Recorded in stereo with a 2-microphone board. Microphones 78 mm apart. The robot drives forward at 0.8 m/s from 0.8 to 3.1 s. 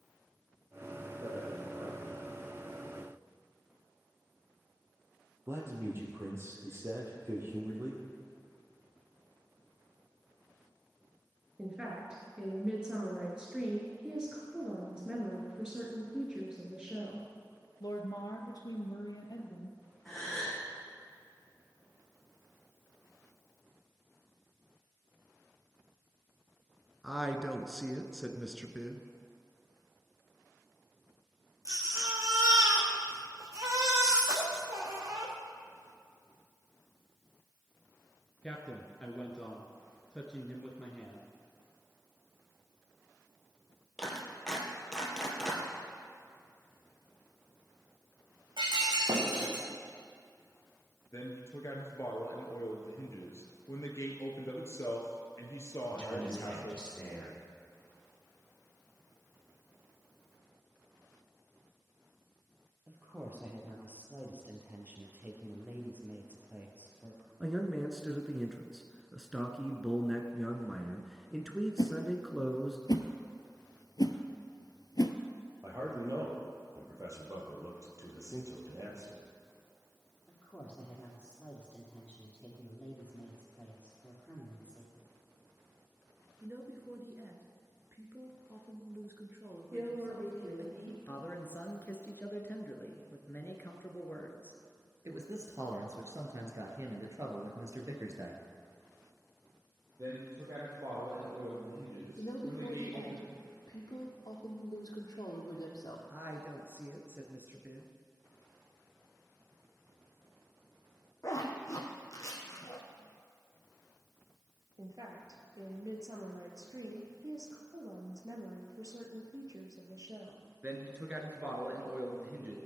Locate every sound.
1.2 s a man speaking: 45° right (ahead or behind), 2.5 m; by 3.1 s 35° right (ahead or behind), 3.5 m
5.5 s a man speaking: 35° right (ahead or behind), 3 m
11.6 s a woman speaking: 10° right (ahead or behind), 2 m
17.8 s a woman speaking: 60° left (ahead or behind), 2 m
20.1 s a gasp: centre (ahead or behind), 4.5 m
27.0 s a woman speaking: 5° right (ahead or behind), 1.1 m
31.6 s a baby crying: 45° right (ahead or behind), 3.5 m
38.4 s a man speaking: 10° left (ahead or behind), 1.3 m
44.0 s a clap: 5° left (ahead or behind), 2.5 m
48.6 s breaking glass: 70° right (ahead or behind), 3.5 m
51.1 s a man speaking: 45° left (ahead or behind), 2.5 m
55.9 s a man speaking: 10° left (ahead or behind), 5 m
62.9 s a woman speaking: 25° right (ahead or behind), 2.5 m
67.4 s a man speaking: 5° right (ahead or behind), 1.1 m
71.8 s a whoosh: 60° left (ahead or behind), 0.9 m
75.6 s a man speaking: 40° right (ahead or behind), 3 m
80.3 s a woman speaking: 15° left (ahead or behind), 3.5 m
86.4 s a woman speaking: 30° right (ahead or behind), 1.7 m
89.7 s a woman speaking: 35° right (ahead or behind), 6 m
91.1 s a man speaking: 25° left (ahead or behind), 1.6 m
95.0 s a man speaking: 45° right (ahead or behind), 1.9 m
100.0 s a man speaking: 50° right (ahead or behind), 4 m
102.2 s a woman speaking: 55° left (ahead or behind), 3 m
106.1 s a woman speaking: 30° right (ahead or behind), 1.9 m
111.2 s a zipper: 45° left (ahead or behind), 2.5 m
114.8 s a woman speaking: 50° right (ahead or behind), 2 m
120.6 s a man speaking: 20° right (ahead or behind), 2.0 m